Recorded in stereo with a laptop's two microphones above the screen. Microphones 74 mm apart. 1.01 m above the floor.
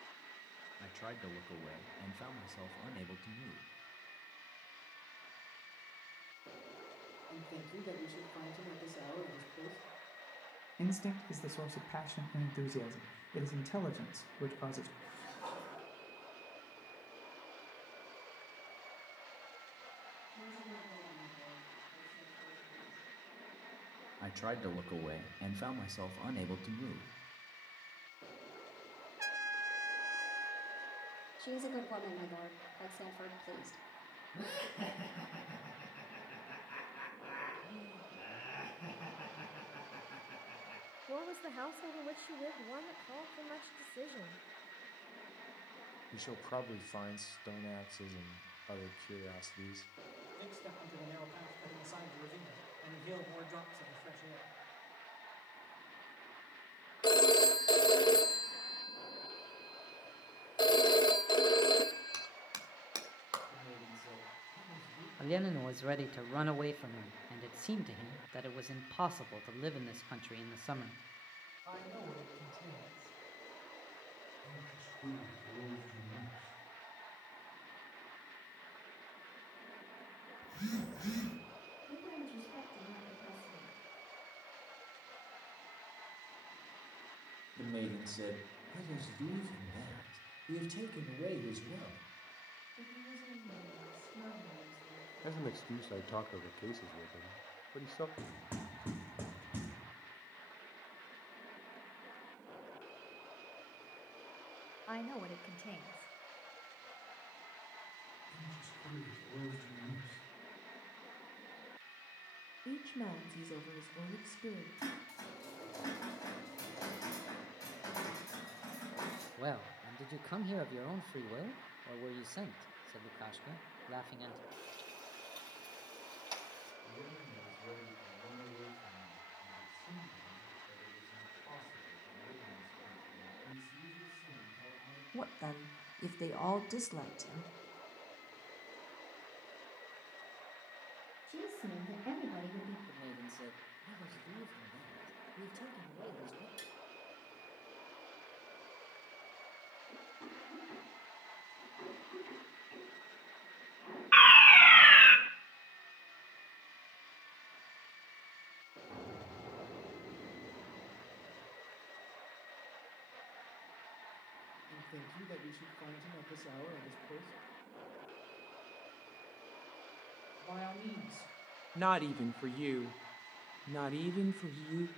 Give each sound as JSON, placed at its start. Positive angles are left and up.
{"t": 0.8, "sound": "a man speaking", "side_deg": -5, "distance_m": 0.9}
{"t": 7.3, "sound": "a man speaking", "side_deg": 70, "distance_m": 1.8}
{"t": 10.8, "sound": "a man speaking", "side_deg": 35, "distance_m": 1.3}
{"t": 15.0, "sound": "a splash", "side_deg": 25, "distance_m": 8.5}
{"t": 20.3, "sound": "a woman speaking", "side_deg": 15, "distance_m": 5.5}
{"t": 24.2, "sound": "a man speaking", "side_deg": -60, "distance_m": 1.1}
{"t": 29.2, "sound": "a trumpet", "side_deg": -45, "distance_m": 0.8}
{"t": 31.4, "sound": "a woman speaking", "side_deg": 70, "distance_m": 1.5}
{"t": 34.3, "sound": "laughter", "side_deg": 20, "distance_m": 9.5}
{"t": 41.1, "sound": "a woman speaking", "side_deg": -25, "distance_m": 0.6}
{"t": 46.1, "sound": "a man speaking", "side_deg": 70, "distance_m": 0.6}
{"t": 50.4, "sound": "a man speaking", "side_deg": -45, "distance_m": 3.0}
{"t": 57.0, "sound": "a phone ringing", "side_deg": 80, "distance_m": 0.5}
{"t": 62.1, "sound": "a clap", "side_deg": -85, "distance_m": 1.8}
{"t": 63.5, "sound": "a man speaking", "side_deg": -80, "distance_m": 3.5}
{"t": 65.2, "sound": "a man speaking", "side_deg": -15, "distance_m": 0.5}
{"t": 71.7, "sound": "a woman speaking", "side_deg": -75, "distance_m": 4.5}
{"t": 74.4, "sound": "a man speaking", "side_deg": 20, "distance_m": 3.5}
{"t": 80.4, "sound": "a phone buzzing", "side_deg": 50, "distance_m": 9.0}
{"t": 81.9, "sound": "a woman speaking", "side_deg": 30, "distance_m": 8.5}
{"t": 87.6, "sound": "a man speaking", "side_deg": -75, "distance_m": 1.8}
{"t": 92.8, "sound": "a woman speaking", "side_deg": -20, "distance_m": 3.5}
{"t": 95.2, "sound": "a man speaking", "side_deg": 65, "distance_m": 0.6}
{"t": 98.2, "sound": "knocking", "side_deg": -25, "distance_m": 2.5}
{"t": 104.9, "sound": "a woman speaking", "side_deg": 15, "distance_m": 1.1}
{"t": 108.3, "sound": "a man speaking", "side_deg": 40, "distance_m": 6.0}
{"t": 112.7, "sound": "a woman speaking", "side_deg": 70, "distance_m": 1.6}
{"t": 114.8, "sound": "dishes clattering", "side_deg": 50, "distance_m": 4.5}
{"t": 119.4, "sound": "a man speaking", "side_deg": -70, "distance_m": 0.5}
{"t": 124.5, "sound": "frying", "side_deg": -80, "distance_m": 5.0}
{"t": 126.8, "sound": "a man speaking", "side_deg": 45, "distance_m": 4.5}
{"t": 133.4, "sound": "a man speaking", "side_deg": 55, "distance_m": 7.5}
{"t": 135.1, "sound": "a woman speaking", "side_deg": 45, "distance_m": 0.7}
{"t": 141.3, "sound": "a woman speaking", "side_deg": -30, "distance_m": 1.5}
{"t": 142.9, "sound": "a man speaking", "side_deg": -70, "distance_m": 1.3}
{"t": 146.6, "sound": "tapping", "side_deg": -65, "distance_m": 1.2}
{"t": 149.9, "sound": "a cough", "side_deg": 20, "distance_m": 8.0}
{"t": 154.1, "sound": "a fire alarm", "side_deg": 20, "distance_m": 1.4}
{"t": 158.9, "sound": "an explosion", "side_deg": -70, "distance_m": 2.0}
{"t": 164.7, "sound": "a man speaking", "side_deg": 70, "distance_m": 1.5}
{"t": 170.4, "sound": "a woman speaking", "side_deg": 25, "distance_m": 3.0}
{"t": 171.8, "sound": "a woman speaking", "side_deg": -10, "distance_m": 0.7}